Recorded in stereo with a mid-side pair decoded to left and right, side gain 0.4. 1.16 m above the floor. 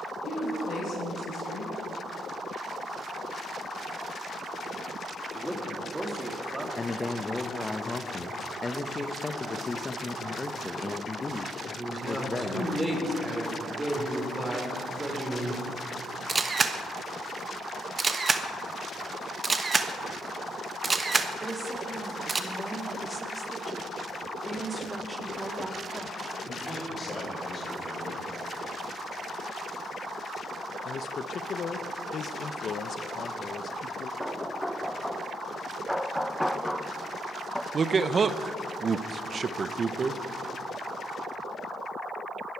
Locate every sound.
0.2 s a woman speaking: 60° left, 6 m
5.3 s a man speaking: 20° right, 2.5 m
6.8 s a man speaking: 30° left, 1.0 m
11.7 s a man speaking: 25° right, 4 m
16.3 s a camera shutter: 35° right, 1.2 m
21.4 s a woman speaking: 20° right, 2.5 m
26.5 s a man speaking: 35° left, 5 m
30.9 s a man speaking: 55° left, 0.7 m
34.2 s knocking: straight ahead, 0.9 m
37.7 s a man speaking: 45° right, 0.8 m